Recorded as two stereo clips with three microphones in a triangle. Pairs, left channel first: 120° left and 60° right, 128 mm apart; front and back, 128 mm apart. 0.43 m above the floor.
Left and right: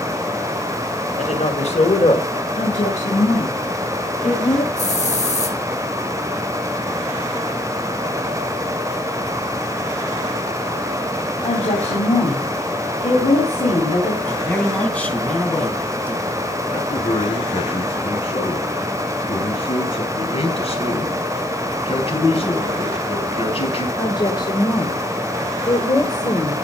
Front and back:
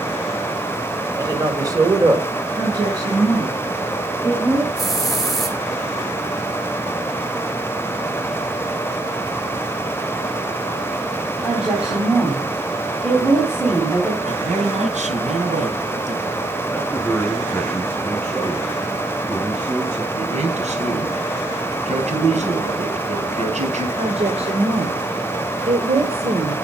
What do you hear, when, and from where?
1.2 s a woman speaking: 120° left, 3 m; by 2.3 s 125° left, 1.9 m
2.6 s a woman speaking: 120° left, 4 m
4.8 s a hiss: 90° left, 6 m
11.4 s a woman speaking: 95° left, 3.5 m
14.2 s a man speaking: 160° right, 3.5 m
16.7 s a man speaking: 80° left, 5.5 m
20.1 s a man speaking: 160° left, 4.5 m
24.0 s a woman speaking: 170° left, 1.3 m